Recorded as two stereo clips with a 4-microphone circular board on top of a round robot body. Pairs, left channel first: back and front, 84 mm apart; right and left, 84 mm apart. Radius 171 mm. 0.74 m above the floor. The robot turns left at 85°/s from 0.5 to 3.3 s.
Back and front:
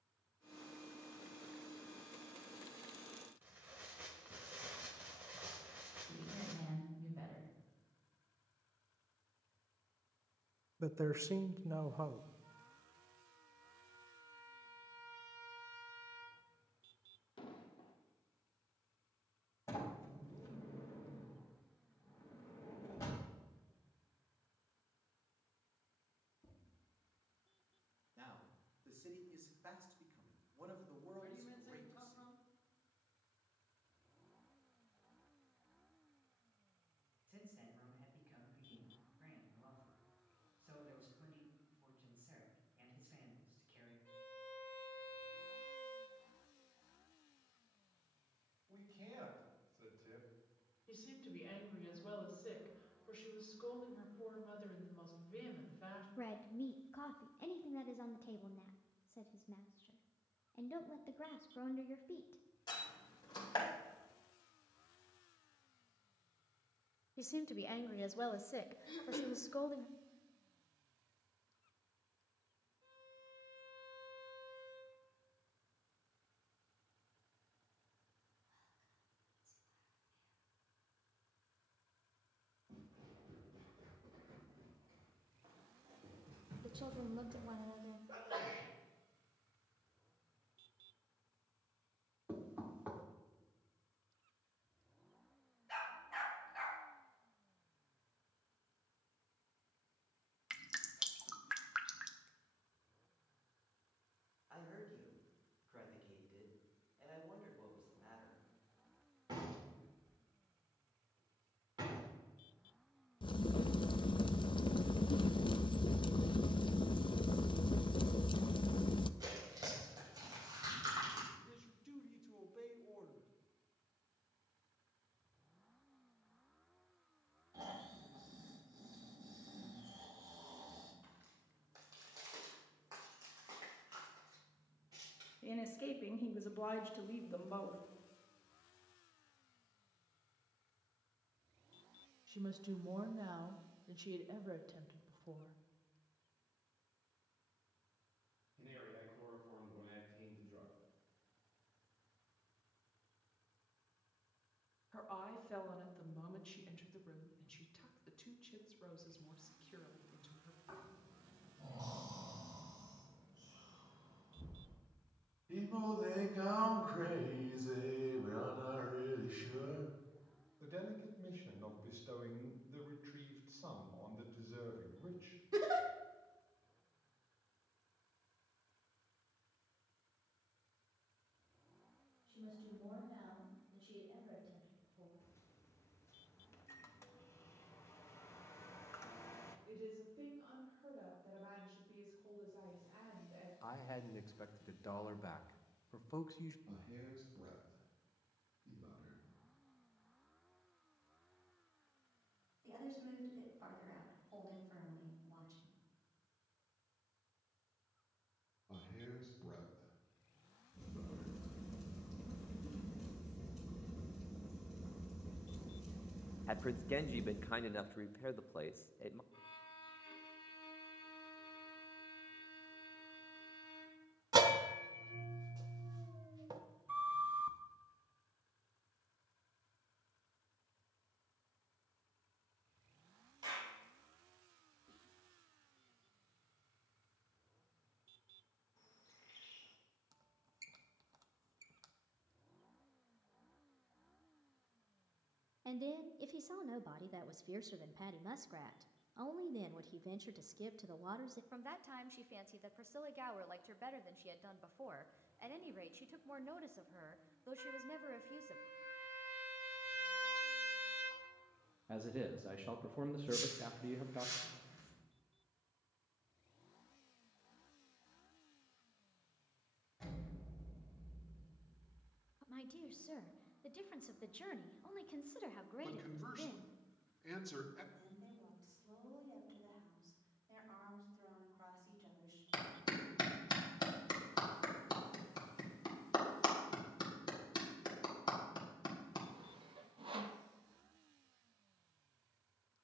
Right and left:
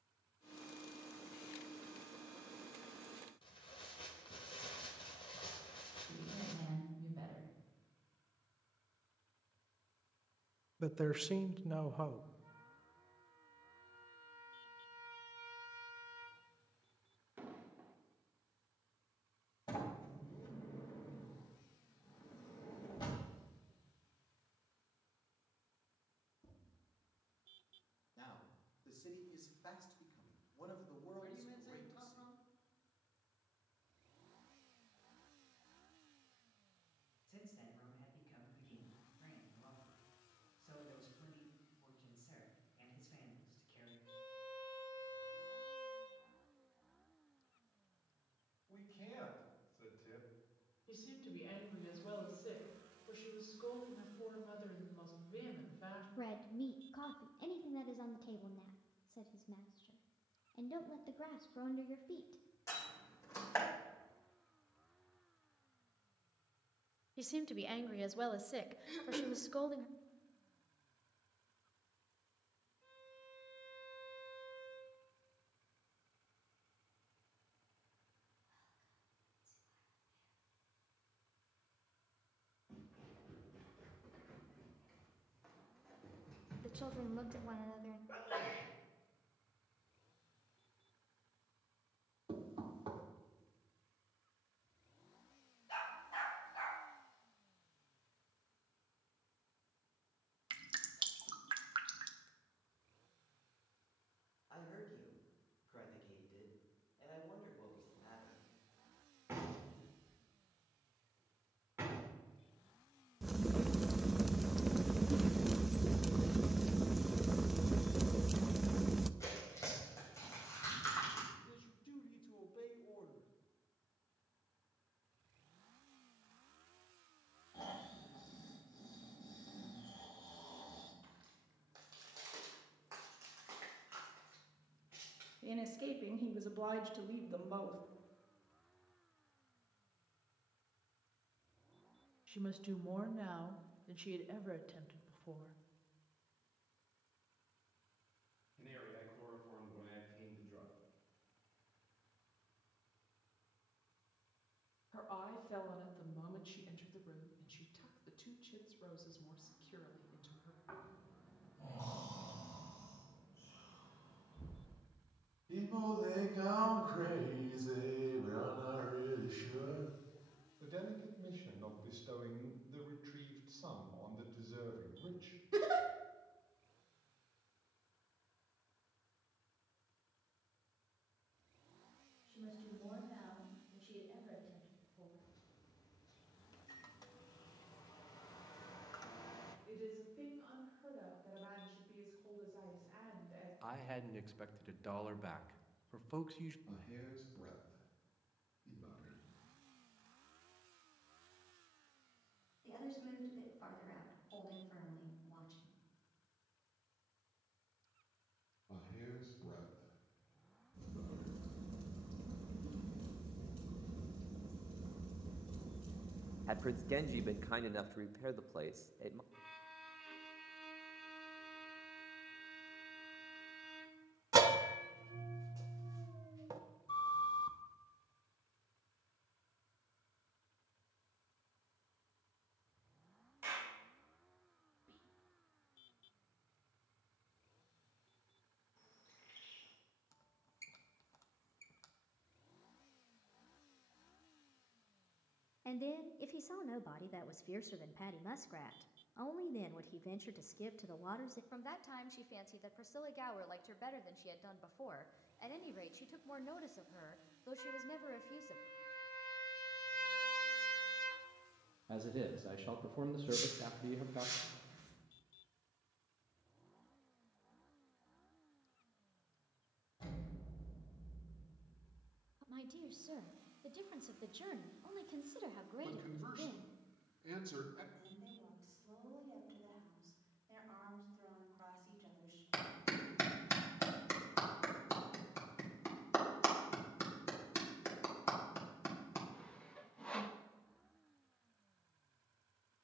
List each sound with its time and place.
3.4 s tearing paper: 70° right, 0.8 m
6.1 s a woman speaking: 55° left, 4 m
10.8 s a man speaking: 10° left, 0.7 m
12.4 s a trumpet: 45° left, 5 m
17.4 s an explosion: 160° left, 1.1 m
19.7 s a sliding door: 125° right, 3.5 m
26.4 s tapping: 115° right, 6 m
28.2 s a man speaking: 60° right, 2.5 m
31.2 s a man speaking: 120° right, 3 m
37.3 s a man speaking: 70° right, 5.5 m
44.0 s a violin: 115° right, 3 m
48.7 s a man speaking: 40° right, 4.5 m
50.9 s a woman speaking: 105° right, 4.5 m
56.2 s a woman speaking: 120° right, 0.7 m
62.7 s a door slam: 145° right, 2.5 m
67.2 s a woman speaking: 175° left, 0.9 m
68.9 s throat clearing: 175° right, 1.4 m
72.8 s a violin: 15° right, 5 m
78.5 s whispering: 15° left, 4 m
82.7 s footsteps: 5° right, 6 m
86.6 s a woman speaking: 15° left, 1.3 m
88.1 s a sneeze: 25° right, 3.5 m
92.3 s knocking: 70° left, 1.5 m
95.7 s a dog barking: 90° right, 5 m
100.5 s dripping: 80° left, 1.0 m
104.5 s a man speaking: 75° right, 5.5 m
109.3 s a door slam: 30° left, 6.5 m
113.2 s a crack: straight behind, 0.5 m
119.2 s tearing paper: 40° right, 6.5 m
121.4 s a man speaking: 85° right, 1.6 m
127.5 s snoring: 45° right, 1.7 m
131.0 s footsteps: 65° left, 1.9 m; by 135.3 s 30° left, 6.5 m
135.4 s a woman speaking: 120° left, 1.9 m
142.3 s a woman speaking: 15° left, 1.2 m
148.6 s a man speaking: straight ahead, 4.5 m
154.9 s a woman speaking: 100° right, 1.8 m
160.7 s snoring: 35° right, 5.5 m
165.5 s singing: 70° left, 2.5 m
170.6 s a man speaking: 55° left, 3.5 m
175.5 s a giggle: 45° left, 1.3 m
182.3 s a woman speaking: 5° left, 5.5 m
185.2 s a microwave: 125° right, 1.1 m
189.7 s a woman speaking: 10° left, 4.5 m
193.6 s a man speaking: straight behind, 1.0 m
196.7 s a man speaking: 15° right, 2 m
202.6 s a woman speaking: 50° right, 5.5 m
208.7 s a man speaking: 100° right, 2.5 m
210.7 s a crack: 85° left, 3.5 m
216.5 s a man speaking: 125° left, 0.7 m
219.3 s a violin: straight behind, 2.5 m
224.3 s a bell: 40° left, 0.8 m
226.9 s a flute: 70° right, 0.9 m
233.4 s a clap: 30° left, 6 m
234.9 s whispering: 25° left, 0.9 m
238.8 s a bird: 135° right, 3.5 m
240.1 s a squeak: 40° right, 0.9 m
245.7 s a woman speaking: 35° right, 0.6 m
251.5 s a woman speaking: 50° right, 0.9 m
257.6 s a trumpet: 60° right, 2.5 m
261.9 s a man speaking: 70° left, 0.8 m
263.3 s a whoosh: 45° left, 4.5 m
270.0 s an explosion: 95° right, 5.5 m
272.4 s a woman speaking: 105° left, 1.0 m
275.8 s a man speaking: 90° left, 2.0 m
277.9 s a woman speaking: 40° left, 4.5 m
282.5 s a clap: 150° right, 1.9 m
289.3 s sawing: 15° right, 0.9 m